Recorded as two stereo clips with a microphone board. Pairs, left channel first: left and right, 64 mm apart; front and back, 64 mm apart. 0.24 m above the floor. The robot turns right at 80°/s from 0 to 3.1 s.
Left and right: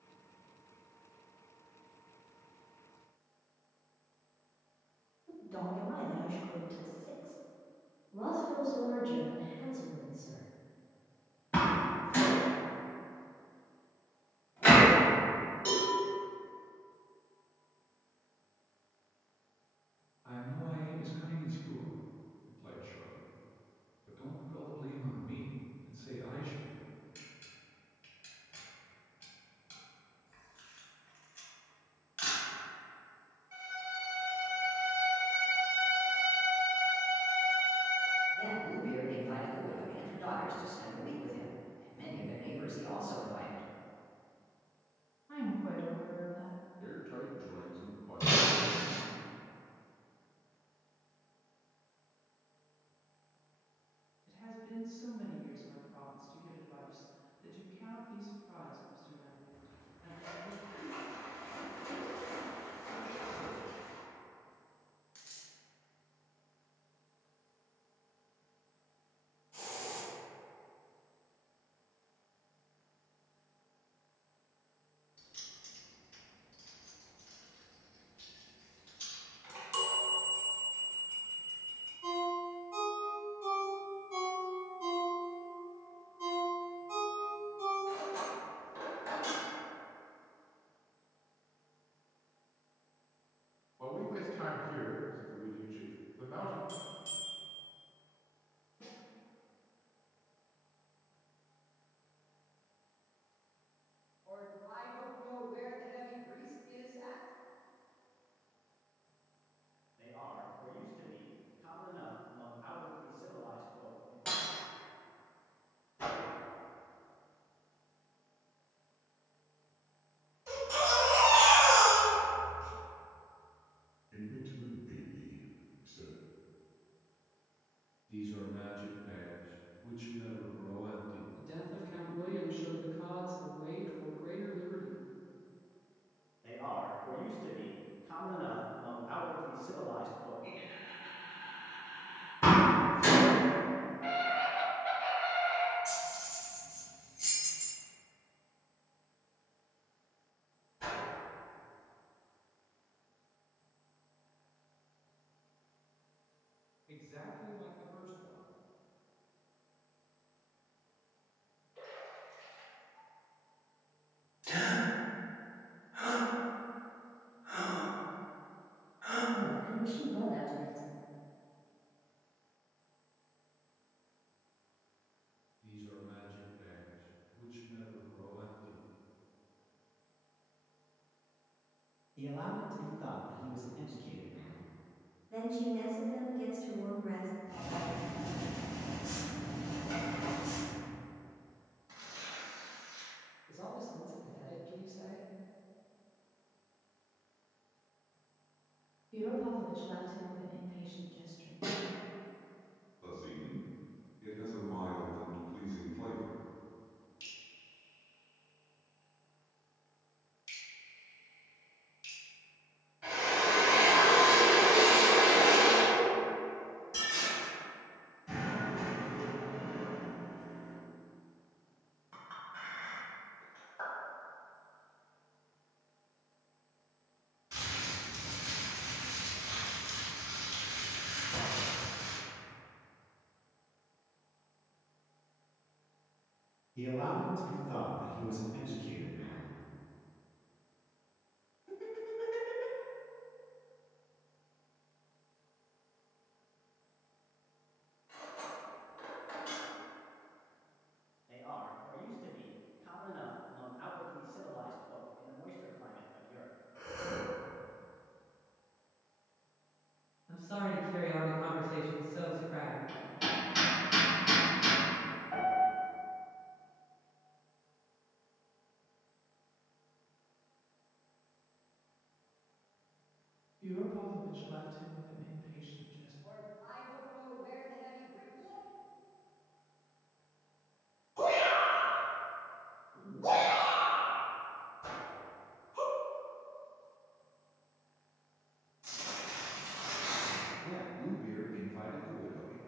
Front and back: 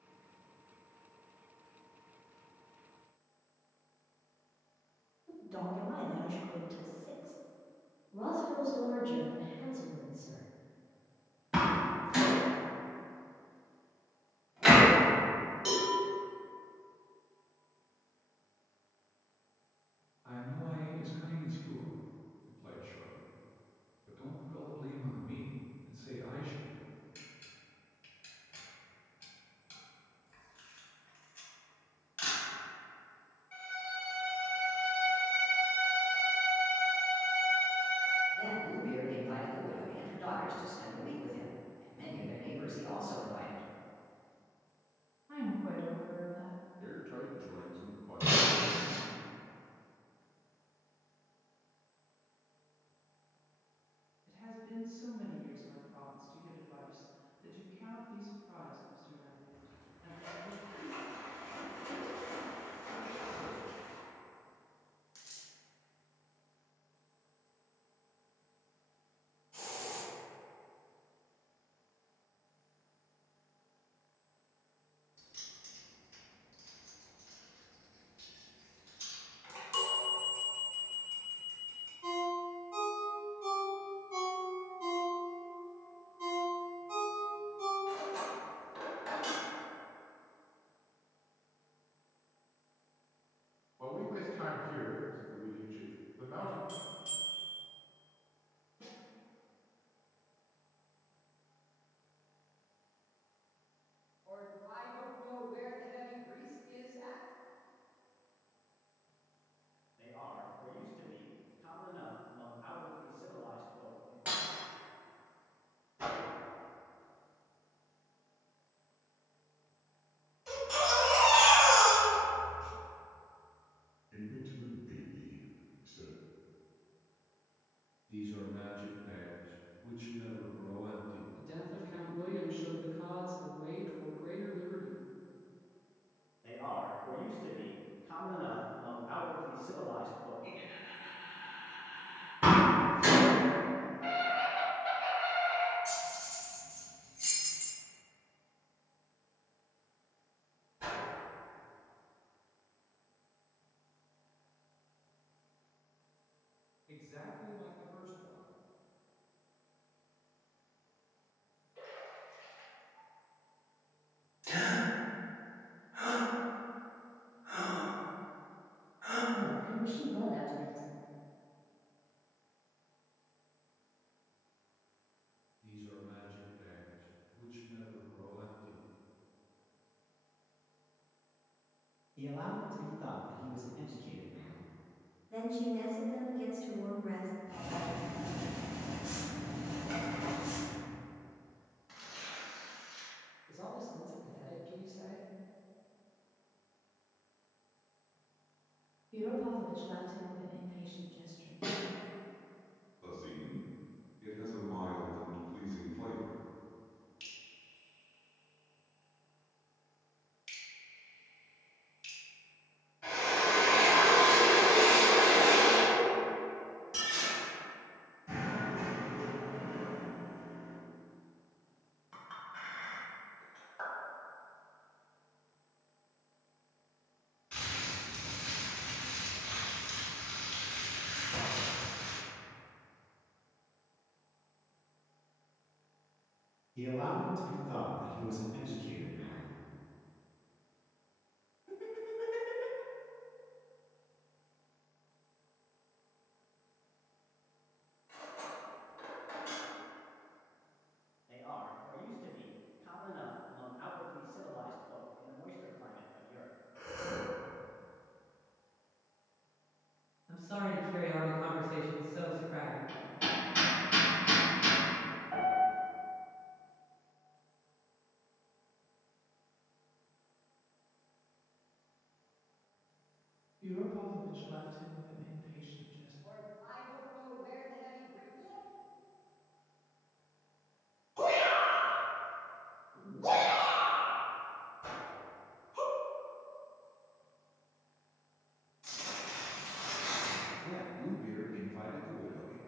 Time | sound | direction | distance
5.3 | a woman speaking | 115° left | 1.5 m
8.1 | a woman speaking | 30° left | 1.0 m
11.5 | a door slam | 110° left | 0.7 m
15.7 | a cowbell | 110° left | 0.8 m
20.2 | a man speaking | 120° left | 1.8 m
27.1 | a camera shutter | 45° left | 0.7 m
33.5 | a violin | 65° right | 0.6 m
38.3 | a man speaking | 55° left | 1.5 m
45.3 | a woman speaking | 130° left | 1.9 m
46.8 | a man speaking | 140° left | 1.0 m
48.2 | breaking glass | 130° left | 1.3 m
54.3 | a woman speaking | straight behind | 1.1 m
59.5 | a splash | 50° left | 0.9 m
63.0 | breathing | 170° right | 0.6 m
65.2 | a dropped coin | 30° left | 0.6 m
69.5 | a hiss | 60° left | 1.8 m
75.2 | keys jangling | 145° left | 1.1 m
79.4 | a chime | 135° right | 0.6 m
82.0 | a ringtone | 135° right | 1.0 m
87.9 | cutlery clinking | 100° right | 0.9 m
93.8 | a man speaking | 170° right | 1.2 m
96.7 | a bell | 120° left | 1.2 m
98.8 | a snare drum | 140° left | 1.8 m
104.2 | a woman speaking | 125° left | 1.7 m
110.0 | a man speaking | 40° right | 1.7 m
114.2 | breaking glass | 150° left | 0.7 m
116.0 | a whoosh | 135° left | 0.6 m
120.5 | a baby crying | 100° right | 0.8 m
124.1 | a man speaking | 135° right | 1.3 m
128.1 | a man speaking | 175° left | 1.2 m
131.3 | a woman speaking | 50° right | 1.6 m
136.4 | a man speaking | 5° right | 0.9 m
140.4 | laughter | 30° left | 1.0 m
142.4 | a door slam | 125° left | 1.4 m
144.0 | a scream | 65° left | 1.7 m
145.8 | keys jangling | 25° right | 0.9 m
150.8 | a whoosh | 165° left | 1.7 m
156.9 | a man speaking | 85° right | 1.7 m
161.8 | a splash | 175° left | 1.2 m
164.4 | a gasp | 145° right | 1.3 m
169.3 | a woman speaking | 160° right | 1.0 m
175.6 | a man speaking | 35° right | 1.2 m
182.2 | a man speaking | 155° right | 1.0 m
185.3 | a woman speaking | 135° right | 1.4 m
187.5 | writing | 110° left | 1.1 m
191.9 | tearing paper | 95° right | 0.8 m
193.5 | a man speaking | 85° left | 1.1 m
199.1 | a woman speaking | 160° left | 1.5 m
201.6 | a snare drum | 70° right | 0.6 m
203.0 | a man speaking | 60° left | 1.3 m
207.2 | dripping | 80° left | 0.9 m
213.0 | a drill | 45° right | 1.3 m
216.9 | dishes clattering | 100° left | 1.0 m
218.3 | knocking | 170° right | 1.0 m
222.1 | a clink | 110° right | 0.6 m
223.8 | a clap | 85° left | 1.0 m
227.5 | crumpling | 65° right | 0.6 m
231.3 | a gunshot | 130° left | 0.8 m
236.8 | a man speaking | 105° left | 1.4 m
241.7 | laughter | 5° right | 1.2 m
248.1 | cutlery clinking | 35° left | 0.8 m
251.3 | a man speaking | 15° left | 1.0 m
256.8 | breathing | 50° left | 1.2 m
260.3 | a man speaking | 110° left | 1.0 m
262.9 | hammering | 5° right | 1.0 m
265.3 | a piano | 140° left | 1.2 m
273.6 | a woman speaking | 160° right | 1.4 m
276.2 | a woman speaking | 45° left | 1.2 m
278.4 | a child speaking | 40° right | 1.0 m
281.2 | a shout | 85° left | 1.5 m
284.8 | a whoosh | 50° left | 1.1 m
288.8 | tearing paper | 75° right | 1.2 m
290.6 | a man speaking | 140° left | 1.0 m